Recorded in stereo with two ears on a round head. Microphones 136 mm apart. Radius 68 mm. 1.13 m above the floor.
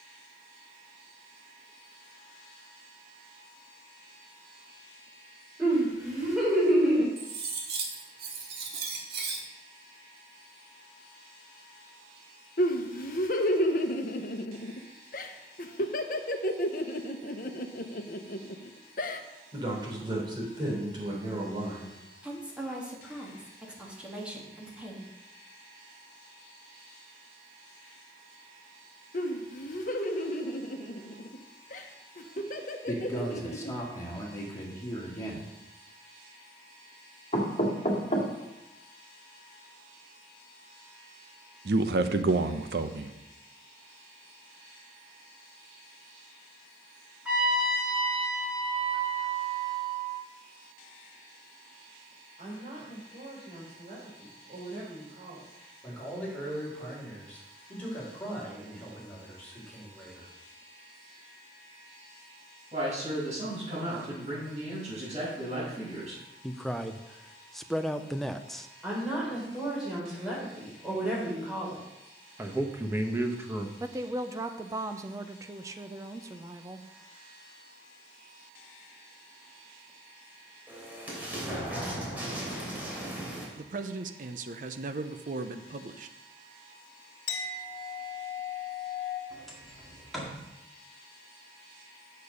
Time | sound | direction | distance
5.6 | laughter | 5° right (ahead or behind) | 5.5 m
7.2 | cutlery clinking | 75° right (ahead or behind) | 1.7 m
12.6 | laughter | 60° left (ahead or behind) | 1.0 m
19.5 | a man speaking | 30° right (ahead or behind) | 3.5 m
22.2 | a woman speaking | 5° right (ahead or behind) | 2 m
29.1 | laughter | 55° left (ahead or behind) | 1.1 m
32.9 | a man speaking | 20° left (ahead or behind) | 2.5 m
37.3 | knocking | 40° left (ahead or behind) | 2 m
41.6 | a man speaking | 75° right (ahead or behind) | 0.7 m
47.2 | a trumpet | 5° right (ahead or behind) | 2.5 m
52.4 | a woman speaking | 50° right (ahead or behind) | 4 m
55.8 | a man speaking | 10° left (ahead or behind) | 4 m
62.7 | a man speaking | 40° right (ahead or behind) | 5.5 m
66.4 | a man speaking | centre (ahead or behind) | 0.5 m
68.8 | a woman speaking | 5° right (ahead or behind) | 4 m
72.4 | a man speaking | 15° right (ahead or behind) | 1.0 m
73.8 | a woman speaking | 20° right (ahead or behind) | 0.6 m
80.7 | an explosion | 10° right (ahead or behind) | 3 m
83.6 | a man speaking | 55° right (ahead or behind) | 0.7 m
87.3 | a clink | 55° left (ahead or behind) | 1.6 m
89.3 | a sliding door | centre (ahead or behind) | 1.9 m